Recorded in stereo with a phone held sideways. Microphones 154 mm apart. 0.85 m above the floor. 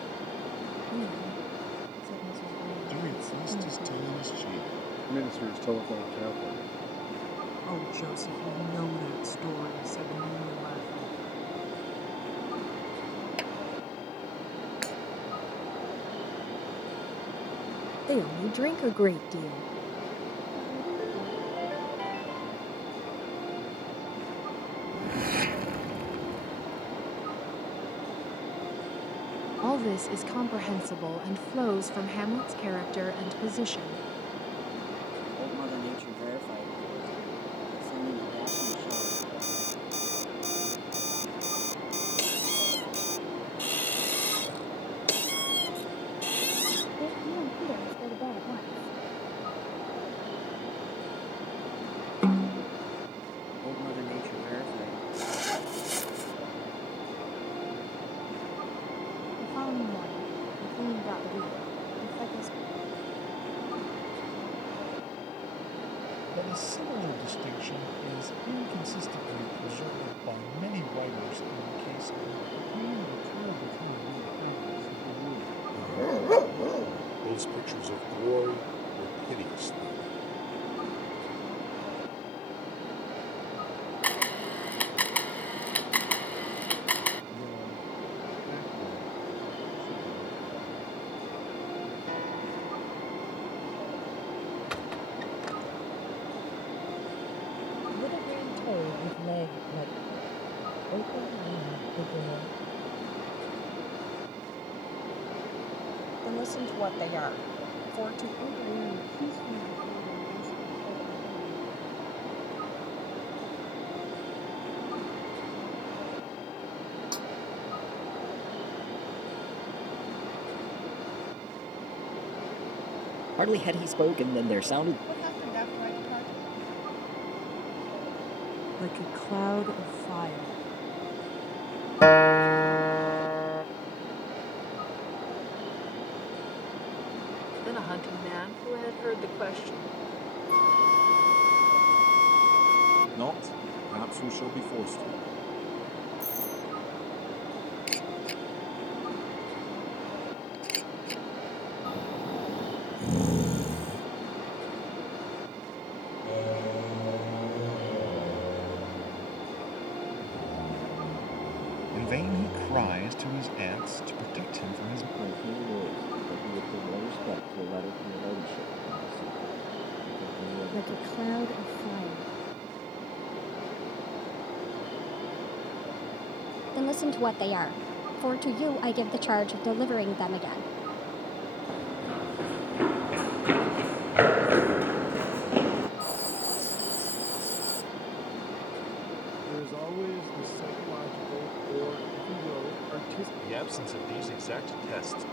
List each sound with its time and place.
0.9 s a woman speaking: 55° right (ahead or behind)
2.9 s a man speaking: 75° left (ahead or behind)
5.1 s a man speaking: 5° right (ahead or behind)
7.7 s a woman speaking: 20° left (ahead or behind)
13.4 s a clap: 10° right (ahead or behind)
14.8 s breaking glass: 5° left (ahead or behind)
18.1 s a woman speaking: 25° left (ahead or behind)
20.6 s a ringtone: 10° right (ahead or behind)
24.9 s a whoosh: 80° right
29.6 s a woman speaking: 5° right (ahead or behind)
35.4 s a man speaking: 35° right (ahead or behind)
38.5 s an alarm clock: 45° right (ahead or behind)
42.2 s a squeak: 15° left (ahead or behind)
47.0 s a woman speaking: 25° left (ahead or behind)
52.2 s a snare drum: 15° right (ahead or behind)
53.6 s a man speaking: 15° right (ahead or behind)
55.1 s a zipper: centre (ahead or behind)
59.4 s a woman speaking: 20° left (ahead or behind)
66.3 s a man speaking: 65° right (ahead or behind)
72.6 s a man speaking: 85° right
75.8 s a dog barking: 25° left (ahead or behind)
77.2 s a man speaking: 60° right (ahead or behind)
84.0 s a camera shutter: 10° left (ahead or behind)
87.3 s a man speaking: 65° left (ahead or behind)
92.1 s a guitar: 65° right (ahead or behind)
94.7 s a squeak: 5° right (ahead or behind)
97.9 s a woman speaking: 80° left
106.2 s a woman speaking: 25° left (ahead or behind)
108.4 s a woman speaking: 75° left (ahead or behind)
117.1 s a snare drum: 35° right (ahead or behind)
123.4 s a man speaking: 55° right (ahead or behind)
125.1 s a woman speaking: 70° left (ahead or behind)
128.8 s a woman speaking: 15° left (ahead or behind)
132.0 s a guitar: 20° left (ahead or behind)
137.7 s a woman speaking: 5° left (ahead or behind)
140.5 s a flute: 80° right
143.2 s a man speaking: 15° right (ahead or behind)
146.2 s a doorbell: 20° right (ahead or behind)
147.9 s a camera shutter: 10° left (ahead or behind)
151.8 s snoring: 40° left (ahead or behind)
156.2 s singing: 85° left
161.9 s a man speaking: 75° right (ahead or behind)
165.2 s a man speaking: 35° right (ahead or behind)
170.7 s a woman speaking: 25° left (ahead or behind)
176.8 s a woman speaking: 30° left (ahead or behind)
181.7 s running footsteps: 10° right (ahead or behind); by 185.9 s 15° right (ahead or behind)
186.0 s writing: 15° left (ahead or behind)
189.5 s a man speaking: 10° right (ahead or behind)
193.4 s a man speaking: 5° left (ahead or behind)